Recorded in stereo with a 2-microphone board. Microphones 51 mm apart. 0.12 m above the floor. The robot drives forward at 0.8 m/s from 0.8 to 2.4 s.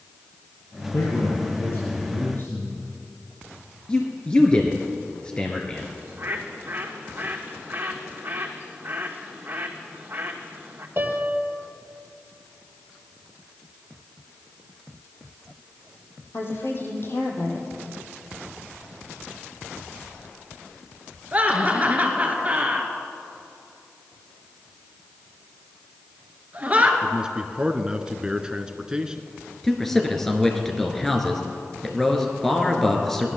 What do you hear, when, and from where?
0.9 s a man speaking: 55° left (ahead or behind), 3 m; by 2.9 s 45° left (ahead or behind), 3.5 m
3.9 s a man speaking: 25° left (ahead or behind), 1.6 m
6.0 s a bird: 45° right (ahead or behind), 2.5 m
11.0 s a piano: 45° right (ahead or behind), 2.5 m
16.3 s a woman speaking: 50° left (ahead or behind), 4 m
21.3 s laughter: 30° right (ahead or behind), 2 m
27.0 s a man speaking: 15° right (ahead or behind), 1.1 m
29.6 s a man speaking: 5° left (ahead or behind), 2 m